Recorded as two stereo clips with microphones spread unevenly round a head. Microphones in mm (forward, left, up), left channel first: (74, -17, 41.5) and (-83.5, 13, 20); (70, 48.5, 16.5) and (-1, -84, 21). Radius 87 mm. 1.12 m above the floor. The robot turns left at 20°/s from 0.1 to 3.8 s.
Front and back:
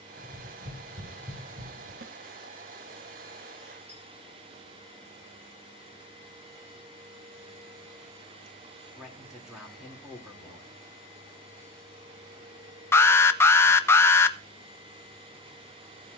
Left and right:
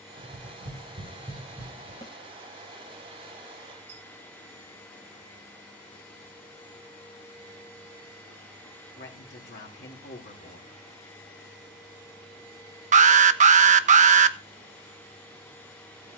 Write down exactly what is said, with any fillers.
Threatened to drown him overboard.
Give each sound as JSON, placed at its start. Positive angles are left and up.
{"t": 0.2, "sound": "tapping", "azimuth_deg": -130, "distance_m": 6.0}
{"t": 2.0, "sound": "a snare drum", "azimuth_deg": 130, "distance_m": 1.0}
{"t": 3.9, "sound": "a squeak", "azimuth_deg": -140, "distance_m": 3.0}
{"t": 8.9, "sound": "a man speaking", "azimuth_deg": 85, "distance_m": 3.0}
{"t": 12.9, "sound": "an alarm", "azimuth_deg": -90, "distance_m": 0.8}